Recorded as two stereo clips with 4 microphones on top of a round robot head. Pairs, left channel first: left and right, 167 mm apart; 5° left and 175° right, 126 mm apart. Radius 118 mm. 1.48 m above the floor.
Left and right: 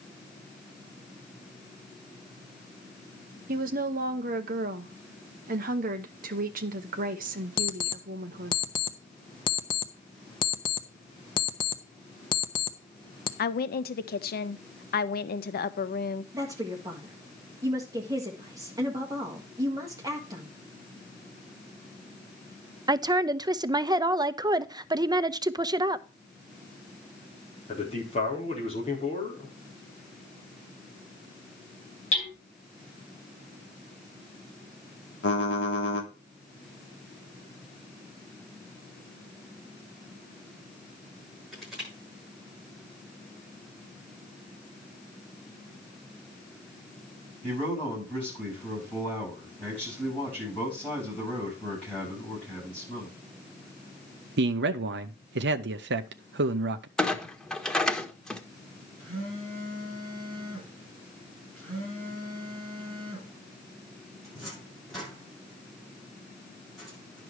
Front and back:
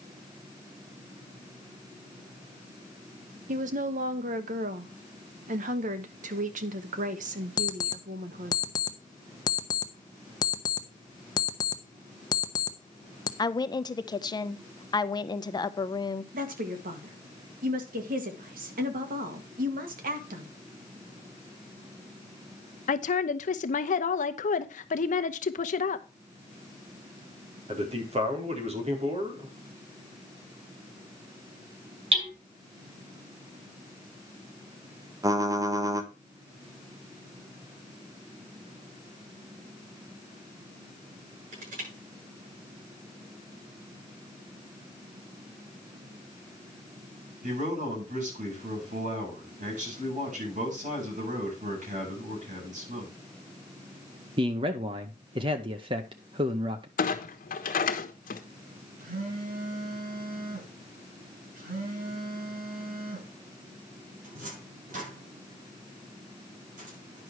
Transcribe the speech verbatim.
He was no longer a girl, and hungered to reach into the grace and beauty of womanhood. I went into the kitchen. I went into the upper room. That's for your father. You must get his advice, and above all, you must act on it. I turned and twisted my head all I could, but he managed to push it up. Had the thief found what he was looking for? He rode on briskly for a full hour, anxiously watching both sides of the road for a cabin or cabin smoke. Being red wine, it had the effect Hoon Rock.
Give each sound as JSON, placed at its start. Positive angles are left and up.
{"t": 3.5, "sound": "a woman speaking", "azimuth_deg": -135, "distance_m": 0.8}
{"t": 7.6, "sound": "an alarm clock", "azimuth_deg": 45, "distance_m": 0.8}
{"t": 13.4, "sound": "a woman speaking", "azimuth_deg": 65, "distance_m": 0.9}
{"t": 16.3, "sound": "a woman speaking", "azimuth_deg": -165, "distance_m": 1.7}
{"t": 22.9, "sound": "a woman speaking", "azimuth_deg": -20, "distance_m": 0.8}
{"t": 27.7, "sound": "a man speaking", "azimuth_deg": 150, "distance_m": 4.0}
{"t": 32.1, "sound": "hammering", "azimuth_deg": 150, "distance_m": 6.0}
{"t": 35.2, "sound": "typing on a keyboard", "azimuth_deg": 125, "distance_m": 1.3}
{"t": 41.5, "sound": "crushing", "azimuth_deg": 180, "distance_m": 8.5}
{"t": 47.4, "sound": "a man speaking", "azimuth_deg": 175, "distance_m": 9.0}
{"t": 54.4, "sound": "a man speaking", "azimuth_deg": -115, "distance_m": 0.6}
{"t": 57.0, "sound": "a clunk", "azimuth_deg": 5, "distance_m": 1.2}
{"t": 59.0, "sound": "a phone buzzing", "azimuth_deg": -155, "distance_m": 6.5}
{"t": 64.2, "sound": "a cupboard door", "azimuth_deg": 180, "distance_m": 7.0}